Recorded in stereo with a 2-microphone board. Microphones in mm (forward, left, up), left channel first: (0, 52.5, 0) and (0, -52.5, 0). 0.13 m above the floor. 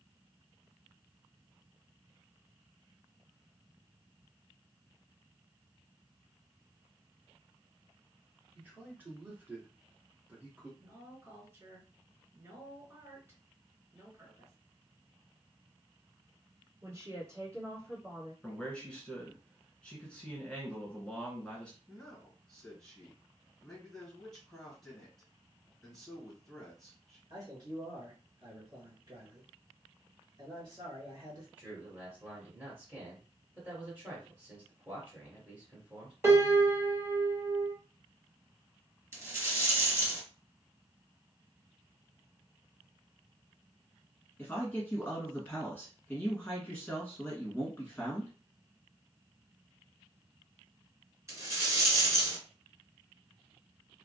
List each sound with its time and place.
8.6 s a man speaking: 15° right (ahead or behind), 1.4 m
10.8 s a woman speaking: 25° right (ahead or behind), 1.9 m
16.8 s a woman speaking: 25° right (ahead or behind), 1.4 m
18.4 s a man speaking: 10° left (ahead or behind), 1.1 m
21.9 s a man speaking: 5° left (ahead or behind), 1.6 m
27.3 s a man speaking: 35° right (ahead or behind), 2.0 m
31.6 s a man speaking: 15° right (ahead or behind), 1.7 m
36.2 s a piano: 20° right (ahead or behind), 1.2 m
39.1 s a rattle: 25° right (ahead or behind), 1.9 m
44.4 s a woman speaking: 15° left (ahead or behind), 1.5 m
51.3 s a rattle: 30° right (ahead or behind), 1.6 m